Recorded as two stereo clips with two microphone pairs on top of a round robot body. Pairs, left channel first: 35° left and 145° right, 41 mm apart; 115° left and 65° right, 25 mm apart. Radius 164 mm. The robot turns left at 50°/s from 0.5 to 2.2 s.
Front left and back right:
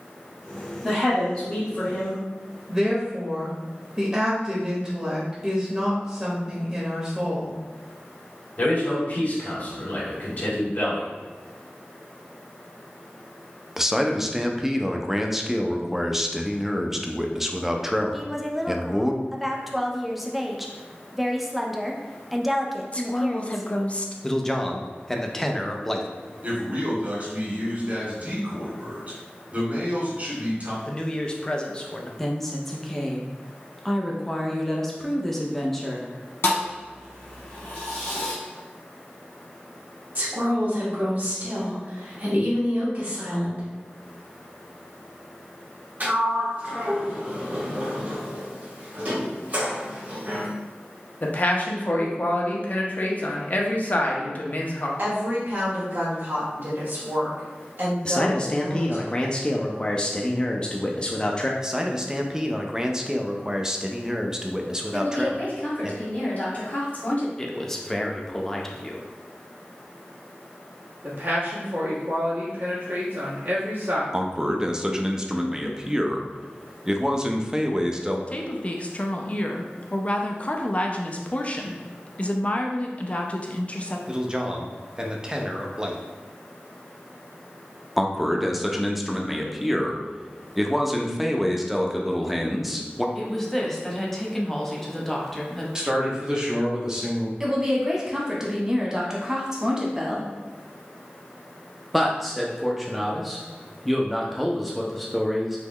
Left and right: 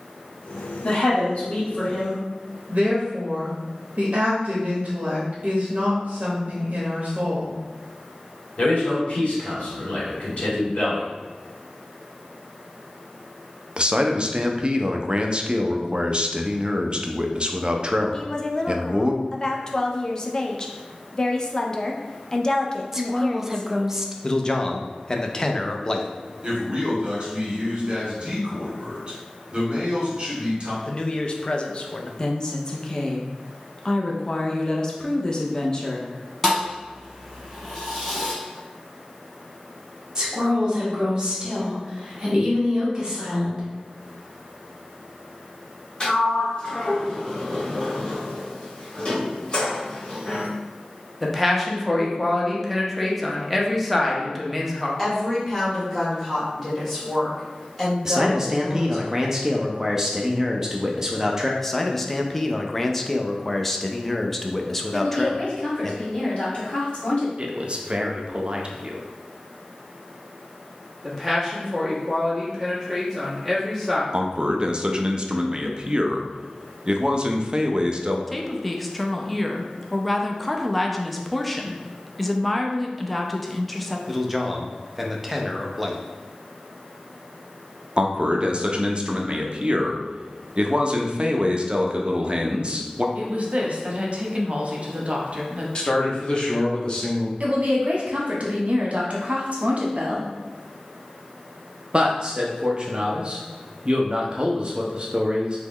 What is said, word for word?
The heavens weep for him. Therefore, the active intellect is not something in our soul. There is no peace counselor like a contented belly. The sight of a stampede on a grand scale requires steady nerves to witness without tremor. He was a little and girl, about twelve years of age, very slender and delicate in appearance. Have grown Little John and the tenor of life. If real ducks be used as decoy birds, the males should be taught. The New Year's presents were not. Then Censor Cave, I require you let us prove this adventure. Squirrels have grown still, and even the oak is silent. The passion for equality penetrates on every side into men's hearts. Every pound of gun cotton did its work. And the sight of a stampede on a grand scale requires steady nerves to witness without tremor. The sight of a stampede on a grand scale requires steady nerves to witness without tremor. It would be a great comfort to be near Doctor Crofts, won't it? It was very polite of you. The passion for equality penetrates on every side. Awkward as such an instrument may appear, it was in Feiwei's del- tape of the external ear, or rather cartilaginous portion, is admirably adapted to intercept Little John and the tenor of light. Awkward as such an instrument may appear, it was in Feiwei's delicate little hands. What? It was this that had taken Halsey to the doctor and started for the shore with a single. It will be a great comfort to be near Doctor Crofts, won't it, Belle? But, said Fortunatus, you have not told us what the story is.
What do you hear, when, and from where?
0.8 s a woman speaking: 125° left, 1.8 m; by 2.2 s 60° left, 1.8 m
2.7 s a woman speaking: 85° right, 0.9 m
8.6 s a man speaking: 80° left, 1.8 m
13.8 s a man speaking: 75° right, 0.6 m
18.1 s a woman speaking: 135° left, 0.6 m
22.9 s a woman speaking: straight ahead, 0.6 m
24.2 s a man speaking: 110° left, 0.6 m
26.4 s a man speaking: 115° right, 1.9 m
30.9 s a man speaking: 95° left, 0.6 m
32.2 s a woman speaking: 115° left, 0.7 m
36.4 s a thud: 20° left, 0.9 m
40.1 s a woman speaking: 135° right, 1.4 m
46.0 s a sliding door: 170° left, 1.2 m
51.2 s a man speaking: 25° left, 0.9 m
55.0 s a woman speaking: 165° right, 1.7 m
58.0 s a man speaking: 10° right, 0.6 m
61.6 s a man speaking: 175° left, 0.6 m
64.9 s a woman speaking: 75° left, 2.0 m
67.4 s a man speaking: 45° right, 0.7 m
71.0 s a man speaking: 155° right, 1.5 m
74.1 s a man speaking: 90° right, 0.6 m
78.3 s a woman speaking: 30° left, 0.6 m
84.1 s a man speaking: 155° right, 0.7 m
88.0 s a man speaking: 65° right, 0.7 m
93.2 s a woman speaking: 50° right, 0.9 m
95.8 s a man speaking: 150° left, 1.0 m
97.4 s a woman speaking: 80° right, 1.1 m
101.9 s a man speaking: 65° right, 0.6 m